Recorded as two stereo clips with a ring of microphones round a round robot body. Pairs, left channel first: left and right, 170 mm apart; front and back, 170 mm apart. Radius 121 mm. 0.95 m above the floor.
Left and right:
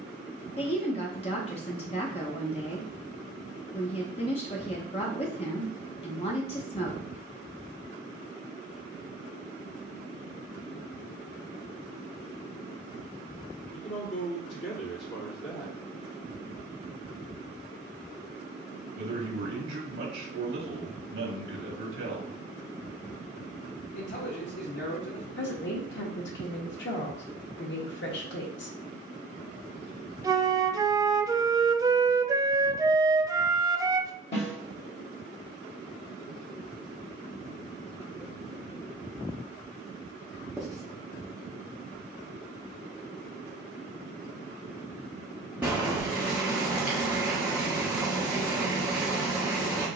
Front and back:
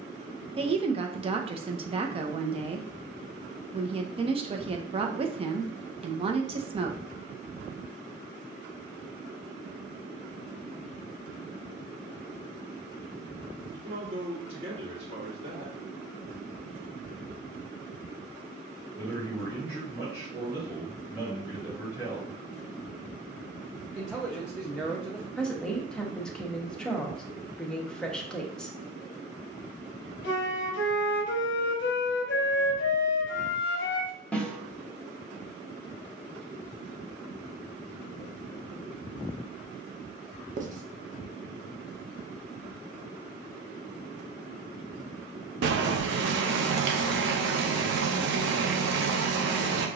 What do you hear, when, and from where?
0.6 s a woman speaking: 135° left, 0.6 m
13.7 s a man speaking: 125° left, 1.8 m
19.0 s a man speaking: 100° right, 1.5 m
23.9 s a man speaking: 95° left, 0.9 m
25.4 s a woman speaking: 85° left, 1.1 m
30.2 s a flute: 20° right, 0.6 m
34.3 s a snare drum: 85° left, 1.2 m
40.6 s writing: straight behind, 0.7 m
45.6 s boiling: 175° right, 0.6 m